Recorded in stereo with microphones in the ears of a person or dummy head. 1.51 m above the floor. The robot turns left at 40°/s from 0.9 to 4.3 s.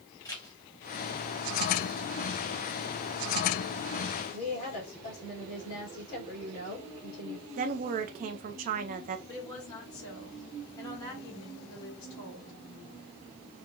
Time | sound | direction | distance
0.2 | a zipper | 15° left (ahead or behind) | 1.7 m
4.3 | a woman speaking | 40° left (ahead or behind) | 4 m
7.6 | a woman speaking | 50° right (ahead or behind) | 0.6 m
9.3 | a woman speaking | 25° left (ahead or behind) | 4 m